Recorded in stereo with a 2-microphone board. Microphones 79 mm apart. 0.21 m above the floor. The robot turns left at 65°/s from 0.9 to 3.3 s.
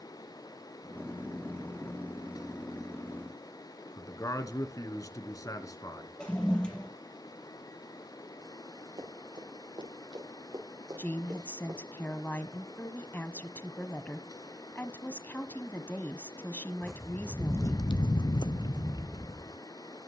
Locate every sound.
4.0 s a man speaking: 45° left (ahead or behind), 2 m
6.2 s a toilet flushing: 10° left (ahead or behind), 4 m
9.0 s running footsteps: 75° right (ahead or behind), 6 m; by 11.8 s 50° right (ahead or behind), 5.5 m
11.0 s a woman speaking: 25° left (ahead or behind), 1.2 m
16.8 s footsteps: 5° right (ahead or behind), 0.8 m; by 19.6 s 60° left (ahead or behind), 1.7 m